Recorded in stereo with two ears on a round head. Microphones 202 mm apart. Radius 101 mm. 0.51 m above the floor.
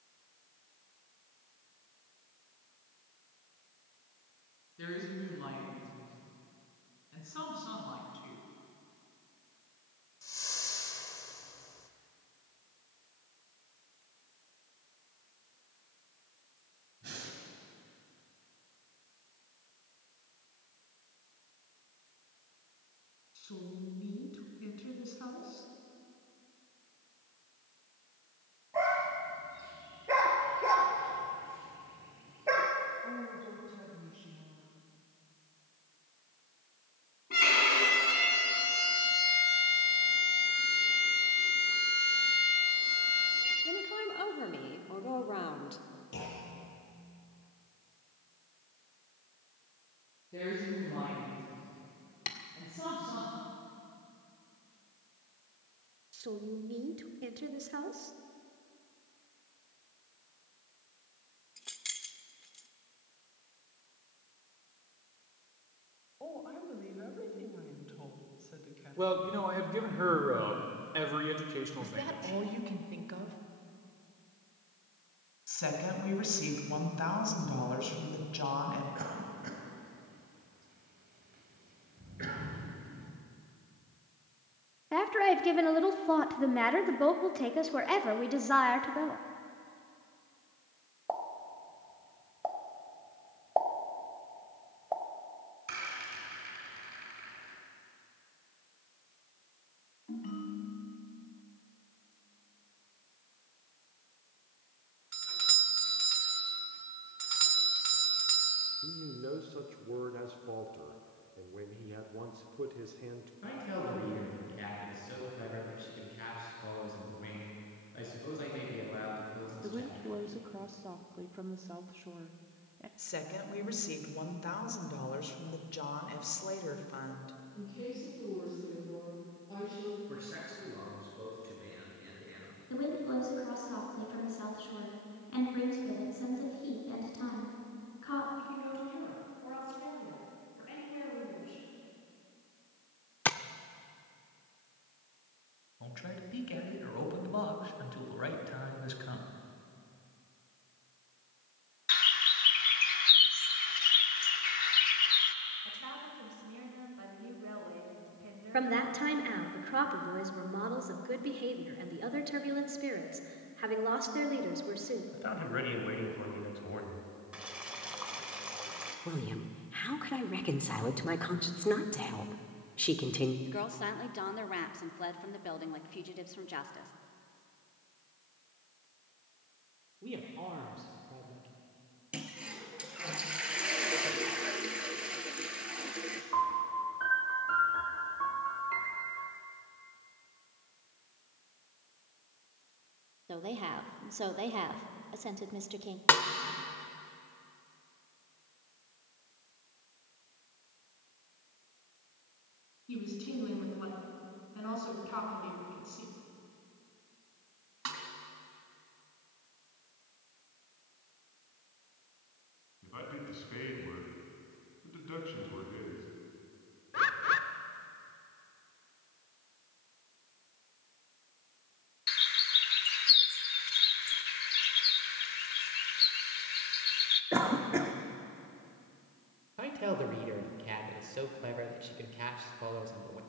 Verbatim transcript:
There is moonlight in these pictures. And some sunlight, too. So you mean to enter this house? Oh, don't tug me, Shionne. Then climb over me or go around. There is moonlight in these pictures. And some sunlight. So you mean to enter this house? Oh, I believe everything I am told, said the cat. Well, you know, I have given her uh, every educational advantage. Is that all you can think of? Second, we received one thousand dollars from the John and... After I have given a little thought to the matter, the boat will take us wherever we desire to go. He knew no such word as falter, and when he had once put his hand to... I tell the reader that the cat is so clever that she can catch squallows in the wind. I suppose I may be allowed to close this chapter. The wind blows across softly from the south shore. Second, we received one thousand dollars from the John F. Slater Fund. In case of the worst, therefore, I shall... For sex belongs both to man and animal. The wind blows across softly from the south shore, and brings with it scents of heath and thyme. Caught... We can go to Europe, or Australia, or anywhere we wish. Don't try to peek at it or open the box until the right time has come. I traveled from Smyrna by the new railway to Pandora. From that time out, the Cropper boys were models of good behavior, and the other turbulent spirits, having lost their leaders, were soon... I found him ready and waiting for me next morning. William, how could I reconcile it to my conscience not to help? She continued. The girls silently donned their wraps and fled from the building like fugitives from justice. We have arms, cried Lucky. So they have, so they have, assented Mister King. He was tingling with light, and also the top had able to conceal it. If I did the spade work, the deductions were his. I tell the reader of the cat that is so clever that she can catch swallows in the wind.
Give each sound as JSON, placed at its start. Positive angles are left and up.
{"t": 4.8, "sound": "a woman speaking", "side_deg": 60, "distance_m": 7.0}
{"t": 10.2, "sound": "a whoosh", "side_deg": 15, "distance_m": 1.1}
{"t": 17.0, "sound": "breathing", "side_deg": -45, "distance_m": 3.5}
{"t": 23.4, "sound": "a woman speaking", "side_deg": 80, "distance_m": 4.5}
{"t": 28.7, "sound": "a dog barking", "side_deg": -15, "distance_m": 4.0}
{"t": 33.0, "sound": "a woman speaking", "side_deg": -20, "distance_m": 3.5}
{"t": 37.3, "sound": "a violin", "side_deg": 40, "distance_m": 6.0}
{"t": 43.6, "sound": "a woman speaking", "side_deg": 25, "distance_m": 1.5}
{"t": 46.1, "sound": "a clunk", "side_deg": 50, "distance_m": 6.0}
{"t": 50.3, "sound": "a woman speaking", "side_deg": 15, "distance_m": 8.0}
{"t": 52.3, "sound": "tapping", "side_deg": 35, "distance_m": 1.6}
{"t": 56.1, "sound": "a woman speaking", "side_deg": -50, "distance_m": 1.2}
{"t": 61.6, "sound": "keys jangling", "side_deg": 0, "distance_m": 0.8}
{"t": 66.2, "sound": "a woman speaking", "side_deg": 5, "distance_m": 3.0}
{"t": 69.0, "sound": "a man speaking", "side_deg": -15, "distance_m": 1.9}
{"t": 71.8, "sound": "a woman speaking", "side_deg": -50, "distance_m": 1.8}
{"t": 75.5, "sound": "a woman speaking", "side_deg": 75, "distance_m": 3.0}
{"t": 79.0, "sound": "a cough", "side_deg": -40, "distance_m": 3.0}
{"t": 84.9, "sound": "a woman speaking", "side_deg": 0, "distance_m": 0.8}
{"t": 91.1, "sound": "a pop", "side_deg": -5, "distance_m": 1.9}
{"t": 95.7, "sound": "a rattle", "side_deg": -40, "distance_m": 5.5}
{"t": 100.1, "sound": "a ringtone", "side_deg": 35, "distance_m": 3.0}
{"t": 105.1, "sound": "a doorbell", "side_deg": -50, "distance_m": 2.5}
{"t": 108.8, "sound": "a man speaking", "side_deg": -45, "distance_m": 1.2}
{"t": 113.4, "sound": "a man speaking", "side_deg": 40, "distance_m": 7.5}
{"t": 119.6, "sound": "a woman speaking", "side_deg": -10, "distance_m": 0.9}
{"t": 123.0, "sound": "a woman speaking", "side_deg": 45, "distance_m": 2.0}
{"t": 127.5, "sound": "a woman speaking", "side_deg": 20, "distance_m": 9.5}
{"t": 130.1, "sound": "a man speaking", "side_deg": -10, "distance_m": 8.0}
{"t": 132.7, "sound": "a woman speaking", "side_deg": 80, "distance_m": 6.5}
{"t": 138.4, "sound": "a woman speaking", "side_deg": 65, "distance_m": 9.0}
{"t": 143.2, "sound": "tapping", "side_deg": 10, "distance_m": 0.6}
{"t": 145.8, "sound": "a man speaking", "side_deg": 65, "distance_m": 3.0}
{"t": 151.9, "sound": "a bird", "side_deg": 40, "distance_m": 1.1}
{"t": 155.7, "sound": "a woman speaking", "side_deg": -65, "distance_m": 3.0}
{"t": 158.5, "sound": "a woman speaking", "side_deg": -40, "distance_m": 1.7}
{"t": 165.1, "sound": "a man speaking", "side_deg": 55, "distance_m": 3.5}
{"t": 167.3, "sound": "boiling", "side_deg": -5, "distance_m": 1.9}
{"t": 169.1, "sound": "a woman speaking", "side_deg": 5, "distance_m": 1.3}
{"t": 173.4, "sound": "a woman speaking", "side_deg": 35, "distance_m": 1.1}
{"t": 180.0, "sound": "a man speaking", "side_deg": -30, "distance_m": 1.8}
{"t": 182.1, "sound": "a toilet flushing", "side_deg": -5, "distance_m": 1.9}
{"t": 186.3, "sound": "a piano", "side_deg": -65, "distance_m": 2.5}
{"t": 193.3, "sound": "a woman speaking", "side_deg": -25, "distance_m": 1.1}
{"t": 196.1, "sound": "a snare drum", "side_deg": 10, "distance_m": 1.1}
{"t": 202.9, "sound": "a woman speaking", "side_deg": 75, "distance_m": 6.5}
{"t": 207.8, "sound": "a snare drum", "side_deg": -70, "distance_m": 3.5}
{"t": 212.8, "sound": "a man speaking", "side_deg": 70, "distance_m": 5.0}
{"t": 216.9, "sound": "a bird", "side_deg": 45, "distance_m": 0.9}
{"t": 222.1, "sound": "a bird", "side_deg": 45, "distance_m": 0.9}
{"t": 227.3, "sound": "a cough", "side_deg": -10, "distance_m": 1.2}
{"t": 229.6, "sound": "a man speaking", "side_deg": -35, "distance_m": 1.9}